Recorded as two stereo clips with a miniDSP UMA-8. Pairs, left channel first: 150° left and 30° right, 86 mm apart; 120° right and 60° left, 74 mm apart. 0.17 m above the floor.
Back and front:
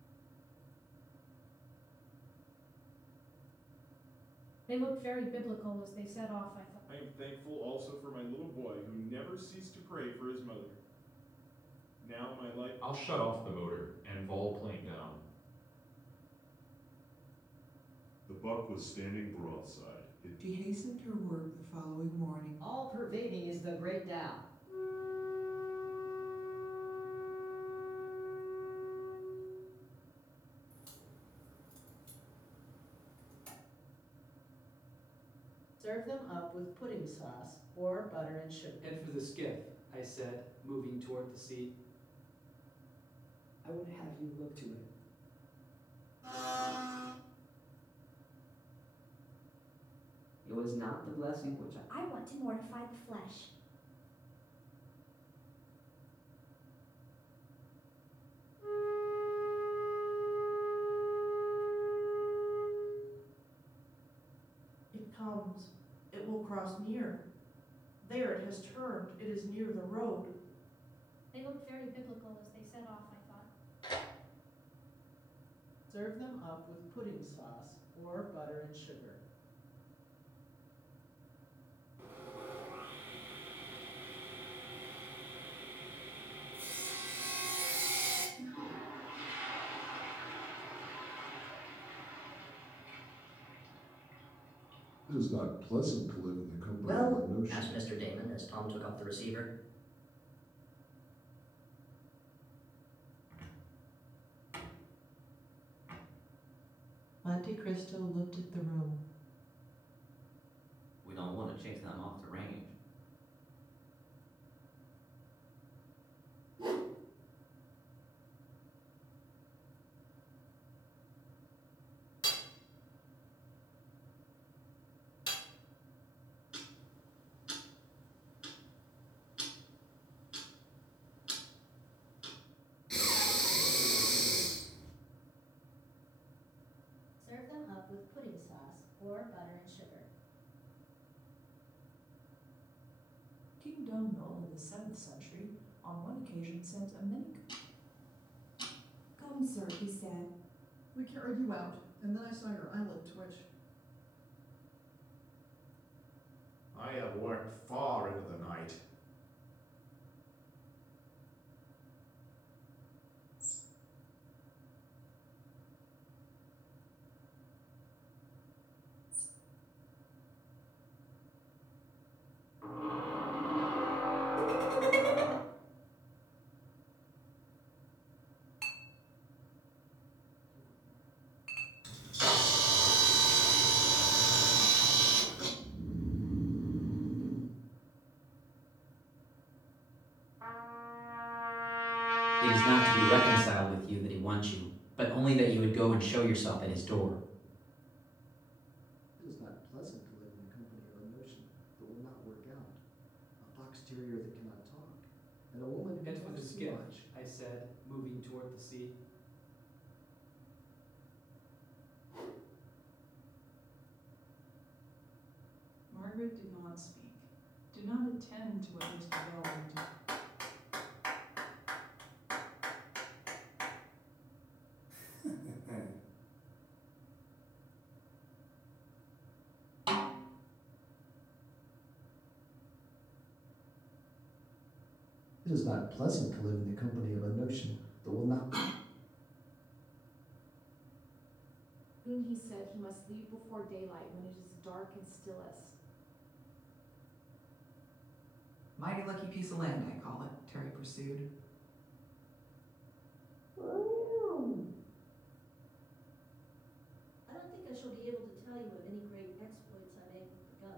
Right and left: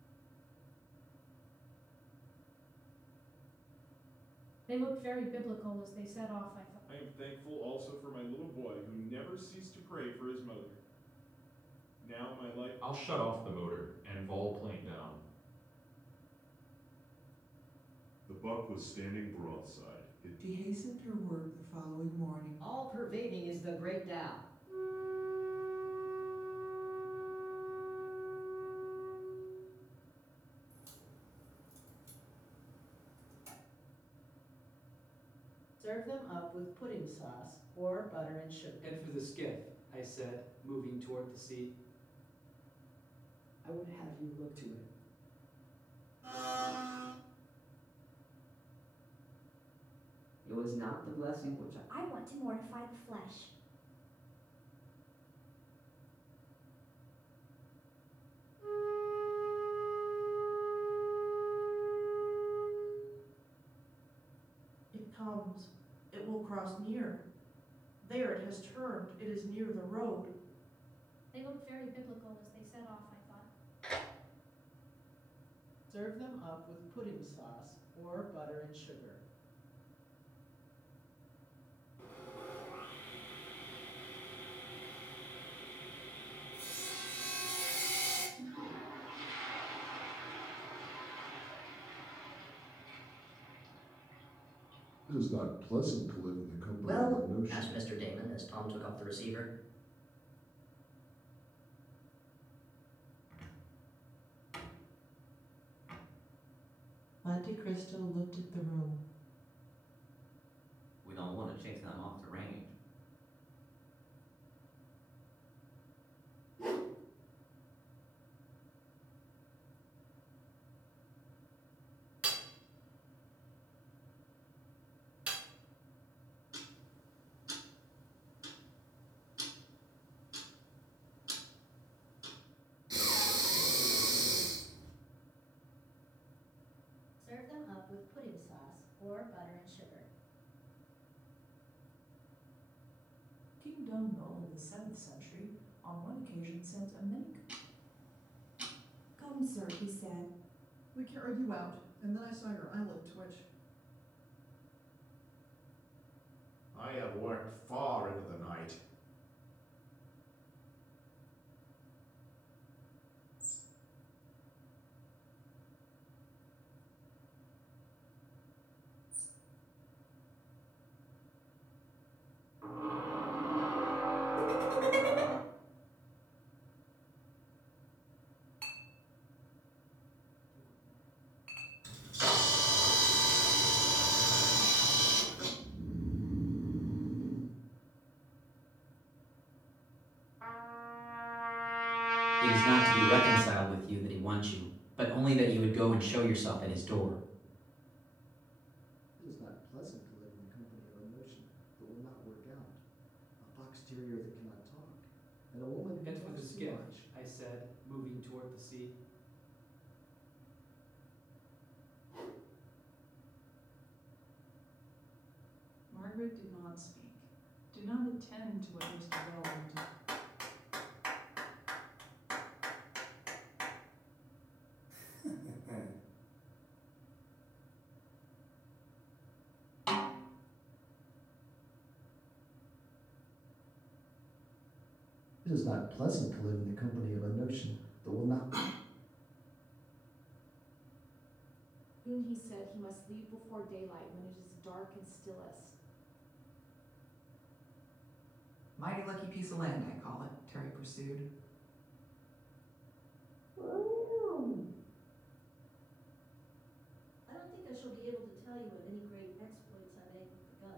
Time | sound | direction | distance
4.7 | a woman speaking | 100° left | 1.2 m
6.9 | a man speaking | 60° right | 1.4 m
12.8 | a man speaking | 115° left | 1.3 m
18.3 | a man speaking | 100° left | 1.2 m
20.4 | a woman speaking | 60° left | 1.2 m
22.6 | a man speaking | 30° right | 1.9 m
24.7 | a flute | 105° left | 0.7 m
30.7 | a crack | 75° left | 1.9 m
35.8 | a woman speaking | 140° right | 1.1 m
38.8 | a man speaking | 85° right | 1.0 m
43.6 | a man speaking | 95° left | 1.4 m
46.2 | a blender | 15° left | 0.6 m
50.5 | a man speaking | 30° left | 1.3 m
51.9 | a woman speaking | 70° left | 1.5 m
58.6 | a flute | 10° right | 0.5 m
64.9 | a woman speaking | 105° left | 1.1 m
71.3 | a woman speaking | 95° left | 1.1 m
73.8 | tearing paper | 160° left | 0.5 m
75.9 | a woman speaking | 130° left | 1.3 m
82.0 | sawing | 75° right | 0.5 m
88.4 | a toilet flushing | 40° left | 2.0 m
95.1 | a man speaking | 10° left | 1.2 m
96.8 | a man speaking | 175° left | 1.1 m
103.3 | a cupboard door | 40° right | 0.6 m
107.2 | a woman speaking | 140° right | 1.2 m
111.0 | a man speaking | 45° left | 1.2 m
116.6 | a whoosh | 35° right | 0.8 m
122.2 | hammering | 130° left | 0.6 m
126.5 | ticking | 45° left | 0.9 m
132.9 | breathing | 65° left | 0.6 m
137.2 | a woman speaking | 30° right | 1.9 m
143.6 | a woman speaking | 40° left | 1.1 m
147.5 | ticking | 130° left | 0.9 m
149.2 | a woman speaking | 120° left | 1.2 m
150.9 | a woman speaking | 20° left | 1.6 m
156.7 | a man speaking | 160° right | 1.1 m
163.4 | a bird | 35° left | 0.7 m
169.1 | a bird | 50° left | 1.0 m
172.6 | a squeak | 85° left | 1.8 m
174.4 | laughter | 60° left | 1.2 m
178.6 | a clink | 140° right | 0.6 m
181.8 | a camera shutter | 40° left | 2.0 m
185.6 | snoring | 60° left | 1.6 m
190.4 | a trumpet | 30° right | 1.0 m
192.4 | a man speaking | 90° left | 1.0 m
199.2 | a man speaking | 115° right | 1.3 m
206.0 | a man speaking | 105° left | 1.2 m
212.1 | a whoosh | 165° right | 1.3 m
215.9 | a woman speaking | 50° right | 1.5 m
218.8 | a clap | 105° left | 1.3 m
224.9 | laughter | 65° left | 1.5 m
229.9 | a snare drum | 40° right | 1.1 m
235.4 | a man speaking | 5° left | 1.8 m
238.5 | a cough | 60° left | 1.5 m
242.0 | a woman speaking | 95° right | 1.0 m
248.8 | a woman speaking | 85° right | 1.6 m
253.6 | a cat meowing | 50° left | 1.5 m
257.3 | a woman speaking | 25° left | 1.6 m